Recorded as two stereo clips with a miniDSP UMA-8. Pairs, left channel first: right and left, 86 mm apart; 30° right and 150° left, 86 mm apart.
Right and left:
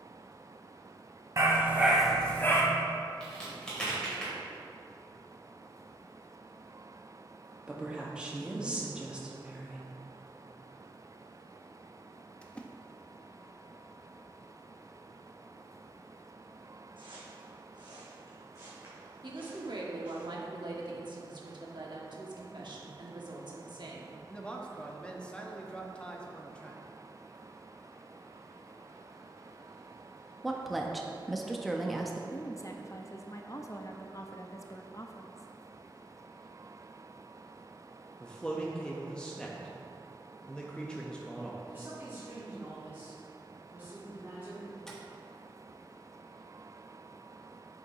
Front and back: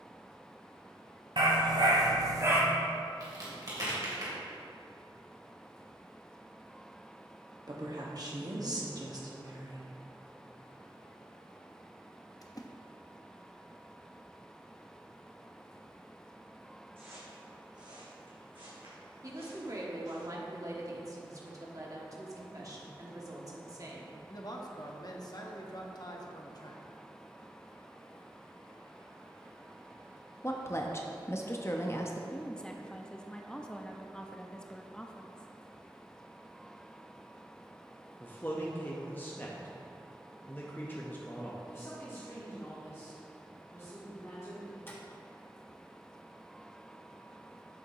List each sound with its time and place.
1.4 s a dog barking: 140° left, 1.3 m; by 2.6 s 145° right, 1.2 m
3.2 s a crack: 170° right, 2.5 m
7.7 s a woman speaking: 165° left, 1.2 m
12.4 s a splash: 20° right, 0.6 m
17.0 s footsteps: 90° left, 2 m; by 20.2 s 165° left, 4 m
19.2 s a woman speaking: 105° left, 1.2 m
24.3 s a man speaking: 15° right, 0.8 m
30.4 s a woman speaking: straight ahead, 0.5 m
32.3 s a woman speaking: 105° right, 0.5 m
38.2 s a man speaking: 25° right, 0.7 m
41.7 s a woman speaking: 25° left, 2.5 m
44.9 s tapping: 10° right, 1.1 m